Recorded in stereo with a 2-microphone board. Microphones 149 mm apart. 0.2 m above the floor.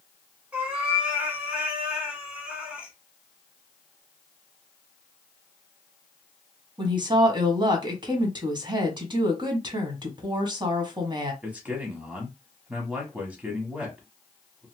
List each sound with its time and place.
0.5 s a cat meowing: 5° right (ahead or behind), 1.1 m
6.8 s a woman speaking: 30° right (ahead or behind), 1.1 m
11.4 s a man speaking: 10° right (ahead or behind), 1.2 m